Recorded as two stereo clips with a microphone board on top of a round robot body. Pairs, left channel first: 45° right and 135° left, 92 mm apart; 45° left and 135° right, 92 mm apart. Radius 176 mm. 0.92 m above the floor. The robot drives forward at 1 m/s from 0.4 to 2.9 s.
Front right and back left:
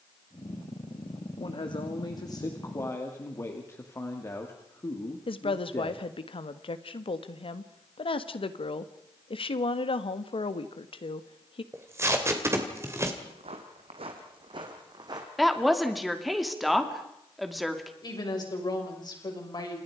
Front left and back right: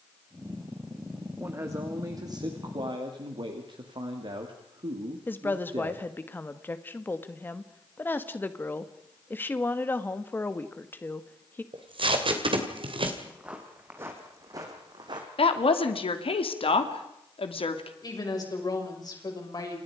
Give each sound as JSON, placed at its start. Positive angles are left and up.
{"t": 1.4, "sound": "a man speaking", "azimuth_deg": -70, "distance_m": 2.5}
{"t": 5.3, "sound": "a woman speaking", "azimuth_deg": -25, "distance_m": 1.6}
{"t": 11.7, "sound": "tape being pulled", "azimuth_deg": -160, "distance_m": 3.0}
{"t": 13.2, "sound": "footsteps", "azimuth_deg": 140, "distance_m": 2.5}
{"t": 15.4, "sound": "a woman speaking", "azimuth_deg": 45, "distance_m": 2.5}
{"t": 18.0, "sound": "a woman speaking", "azimuth_deg": 0, "distance_m": 6.0}